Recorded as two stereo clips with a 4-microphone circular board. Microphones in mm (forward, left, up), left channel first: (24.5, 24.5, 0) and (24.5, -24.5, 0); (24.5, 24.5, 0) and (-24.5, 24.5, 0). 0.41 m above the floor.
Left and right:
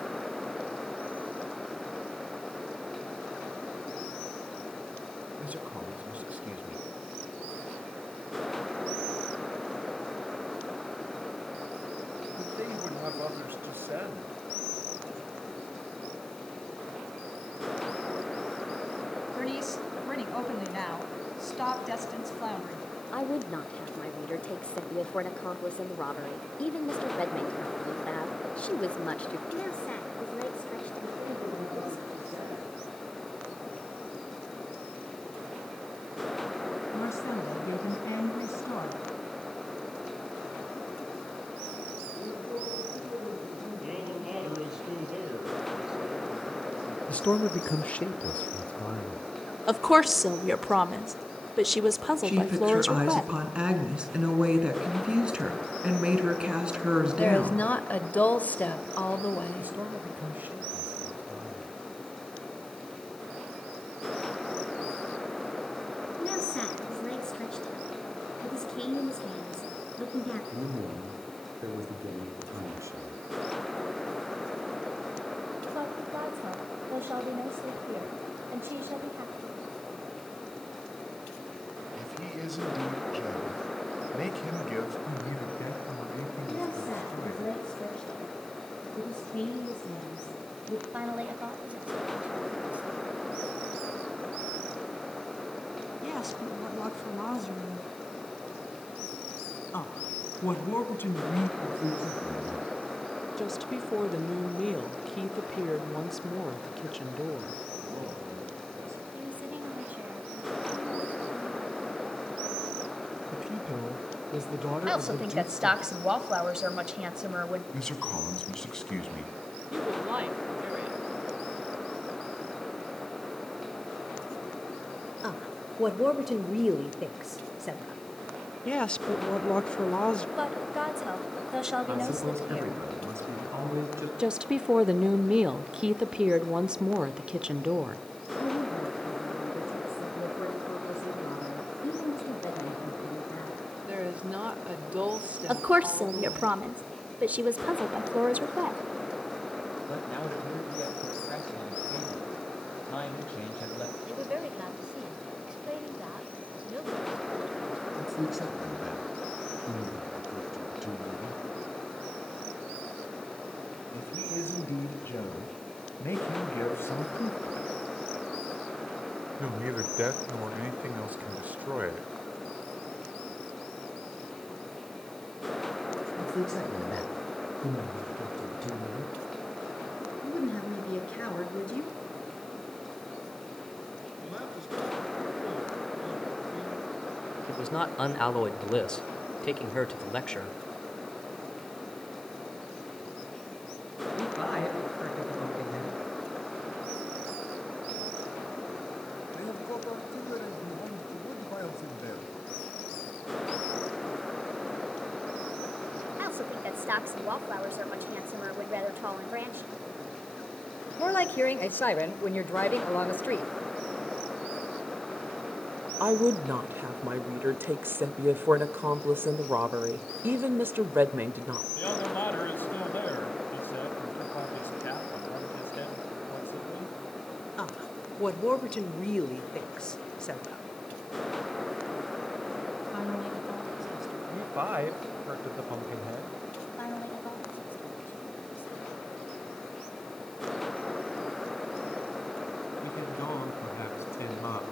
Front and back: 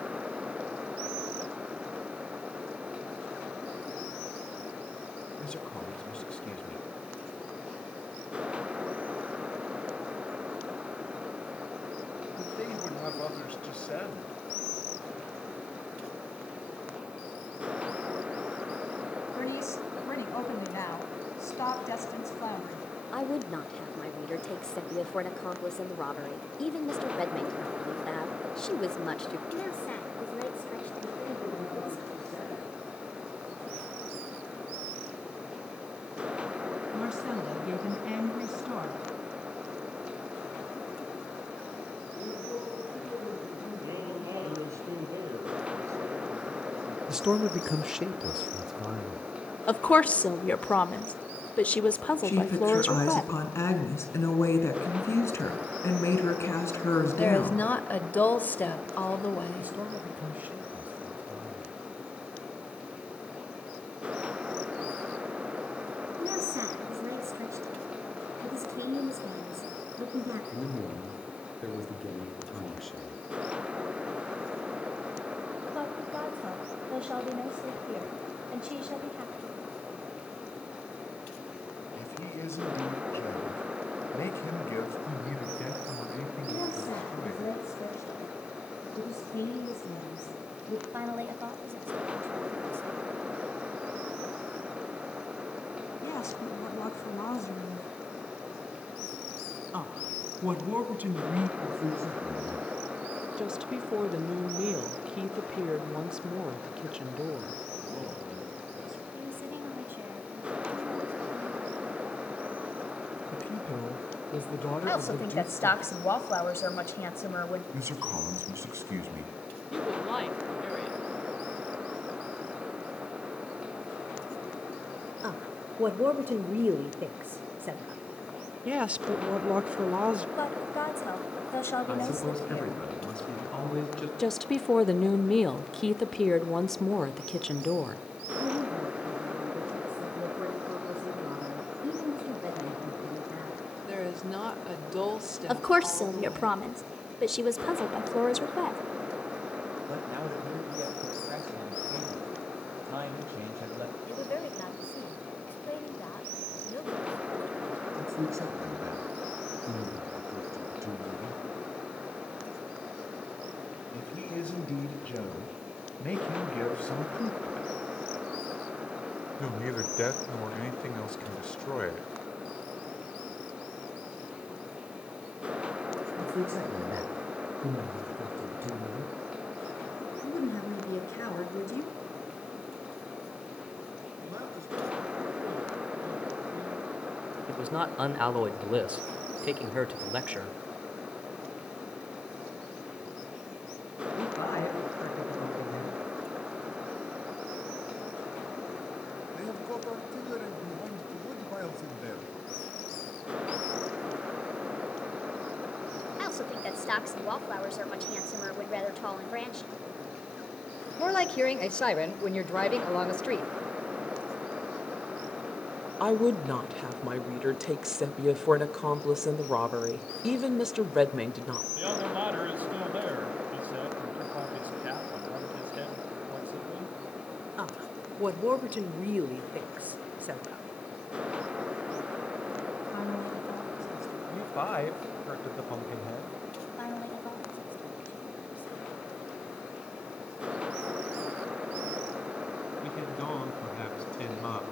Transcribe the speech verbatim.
There's a call, just excuse me. But they would have others to send. Bernice, grinning openly now, stopped Destin's floundering. I would not have my reader take Cynthia for an accomplice in the robbery. Even Mister Redmayne cannot believe that. She was much too... Now sat, his legs stretched and Marcella gave an angry start. The storm would become shapeless from its violence. Of course Sylvia promised, but she was puzzled she by Flora's request. She fixed her eyes upon Agnes in a way that confused her and made her cast hers there down. There is not a dull step all the way. The storm would become shapeless. Now sat, his legs stretched out, with his cane in his hands, looking down. In the morning, there was the day of the turning show. But with God's help, there shall be no sleep here, and she shall be happy. If he is indeed jealous, make him give neither death nor anything. Now sat, his legs stretched out, with his cane in his hands, with finally a thought was Yes, but what luck for Lazarus? Ah, what Warburton read was just before the noon meal, Keith appeared once more at the kitchen door. He was sitting on a chair. The people was the daughter I also of the think Duke that stocks and wallflowers are much handsomer when... Mister Collins must excuse me. You would like Harriet. Ah, what Warburton really thinks, said I. Yes, but what luck for Lazarus? But with God's help, there shall be I no sleep here. Must be always just... just before the noon meal, Keith appeared once more at the kitchen door. There is not a dull step. Of course Sylvia promised, but she was puzzled by Flora's request. But now it appeared to get pressing on the table. Time and change had left. They were very glad to see him, explaining that nobody... What's the excitement about? If he is indeed jealous, make him give some proof of it. No, neither death nor anything else can destroy it. What's the excitement about? You know what to do with it. You wouldn't have me be a coward, would you? It was not unalloyed bliss, taking her to the lecture. I have got artillery behind the wood piles in there. I also think that stocks and wallflowers are much handsomer when rather tall and branchy. More like hearing a siren when you're driving along a street. I would not have my reader take Sepia for an accomplice in the robbery. Even Mister Redmayne did not. The other matter is still there, he said, and took off his cap and rubbed his head reflexively. Ah, what Warburton really thinks, said I. Finally, a thought was explained. You five, corrected the Pumpkinhead. Finally, a thought was explained. We had gone perhaps ten miles.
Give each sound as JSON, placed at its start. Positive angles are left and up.
{"t": 5.4, "sound": "a man speaking", "azimuth_deg": -55, "distance_m": 1.4}
{"t": 12.4, "sound": "a man speaking", "azimuth_deg": -60, "distance_m": 2.5}
{"t": 19.4, "sound": "a woman speaking", "azimuth_deg": 5, "distance_m": 3.5}
{"t": 23.1, "sound": "a woman speaking", "azimuth_deg": 60, "distance_m": 0.9}
{"t": 29.5, "sound": "a woman speaking", "azimuth_deg": 40, "distance_m": 1.2}
{"t": 31.0, "sound": "a man speaking", "azimuth_deg": -80, "distance_m": 8.5}
{"t": 36.9, "sound": "a woman speaking", "azimuth_deg": 110, "distance_m": 4.5}
{"t": 42.1, "sound": "a man speaking", "azimuth_deg": -65, "distance_m": 9.0}
{"t": 43.8, "sound": "a man speaking", "azimuth_deg": -170, "distance_m": 6.5}
{"t": 47.1, "sound": "a man speaking", "azimuth_deg": 115, "distance_m": 1.0}
{"t": 49.7, "sound": "a woman speaking", "azimuth_deg": -5, "distance_m": 0.8}
{"t": 52.2, "sound": "a woman speaking", "azimuth_deg": -20, "distance_m": 5.5}
{"t": 57.2, "sound": "a woman speaking", "azimuth_deg": 40, "distance_m": 2.0}
{"t": 59.6, "sound": "a man speaking", "azimuth_deg": -135, "distance_m": 2.5}
{"t": 66.2, "sound": "a woman speaking", "azimuth_deg": 165, "distance_m": 4.5}
{"t": 70.5, "sound": "a man speaking", "azimuth_deg": -85, "distance_m": 4.5}
{"t": 75.7, "sound": "a woman speaking", "azimuth_deg": -115, "distance_m": 1.9}
{"t": 82.0, "sound": "a man speaking", "azimuth_deg": 0, "distance_m": 2.5}
{"t": 85.1, "sound": "a man speaking", "azimuth_deg": 65, "distance_m": 4.5}
{"t": 86.5, "sound": "a woman speaking", "azimuth_deg": 20, "distance_m": 9.5}
{"t": 90.9, "sound": "a woman speaking", "azimuth_deg": -145, "distance_m": 2.0}
{"t": 96.0, "sound": "a woman speaking", "azimuth_deg": 0, "distance_m": 3.5}
{"t": 99.7, "sound": "a woman speaking", "azimuth_deg": 130, "distance_m": 3.5}
{"t": 101.6, "sound": "a man speaking", "azimuth_deg": -140, "distance_m": 5.0}
{"t": 103.4, "sound": "a woman speaking", "azimuth_deg": 165, "distance_m": 1.1}
{"t": 107.8, "sound": "a man speaking", "azimuth_deg": -100, "distance_m": 10.0}
{"t": 109.1, "sound": "a woman speaking", "azimuth_deg": -140, "distance_m": 2.5}
{"t": 113.3, "sound": "a man speaking", "azimuth_deg": -20, "distance_m": 0.9}
{"t": 114.9, "sound": "a woman speaking", "azimuth_deg": -15, "distance_m": 2.0}
{"t": 117.7, "sound": "a man speaking", "azimuth_deg": 170, "distance_m": 4.0}
{"t": 119.7, "sound": "a woman speaking", "azimuth_deg": -85, "distance_m": 1.2}
{"t": 125.2, "sound": "a woman speaking", "azimuth_deg": -175, "distance_m": 1.3}
{"t": 128.7, "sound": "a woman speaking", "azimuth_deg": 140, "distance_m": 1.1}
{"t": 130.4, "sound": "a woman speaking", "azimuth_deg": -10, "distance_m": 1.9}
{"t": 131.9, "sound": "a man speaking", "azimuth_deg": -70, "distance_m": 5.5}
{"t": 134.2, "sound": "a woman speaking", "azimuth_deg": -65, "distance_m": 1.0}
{"t": 138.4, "sound": "a woman speaking", "azimuth_deg": 130, "distance_m": 4.5}
{"t": 143.9, "sound": "a woman speaking", "azimuth_deg": -110, "distance_m": 1.5}
{"t": 145.5, "sound": "a woman speaking", "azimuth_deg": -105, "distance_m": 0.9}
{"t": 149.9, "sound": "a man speaking", "azimuth_deg": 155, "distance_m": 2.5}
{"t": 154.1, "sound": "a woman speaking", "azimuth_deg": -25, "distance_m": 2.0}
{"t": 157.9, "sound": "a man speaking", "azimuth_deg": -175, "distance_m": 4.0}
{"t": 163.9, "sound": "a man speaking", "azimuth_deg": 60, "distance_m": 3.0}
{"t": 169.4, "sound": "a man speaking", "azimuth_deg": -55, "distance_m": 1.0}
{"t": 176.2, "sound": "a man speaking", "azimuth_deg": 165, "distance_m": 2.0}
{"t": 180.2, "sound": "a woman speaking", "azimuth_deg": 25, "distance_m": 5.5}
{"t": 184.2, "sound": "a man speaking", "azimuth_deg": -170, "distance_m": 6.5}
{"t": 187.5, "sound": "a man speaking", "azimuth_deg": 145, "distance_m": 1.3}
{"t": 194.1, "sound": "a man speaking", "azimuth_deg": 5, "distance_m": 7.5}
{"t": 199.3, "sound": "a man speaking", "azimuth_deg": 85, "distance_m": 2.0}
{"t": 206.2, "sound": "a woman speaking", "azimuth_deg": -70, "distance_m": 1.4}
{"t": 211.0, "sound": "a woman speaking", "azimuth_deg": 60, "distance_m": 1.4}
{"t": 216.0, "sound": "a woman speaking", "azimuth_deg": -105, "distance_m": 1.2}
{"t": 221.8, "sound": "a man speaking", "azimuth_deg": 130, "distance_m": 3.0}
{"t": 227.6, "sound": "a woman speaking", "azimuth_deg": 150, "distance_m": 1.3}
{"t": 232.9, "sound": "a woman speaking", "azimuth_deg": -5, "distance_m": 4.5}
{"t": 234.3, "sound": "a man speaking", "azimuth_deg": -45, "distance_m": 1.6}
{"t": 236.8, "sound": "a woman speaking", "azimuth_deg": 45, "distance_m": 2.5}
{"t": 242.8, "sound": "a man speaking", "azimuth_deg": 65, "distance_m": 4.0}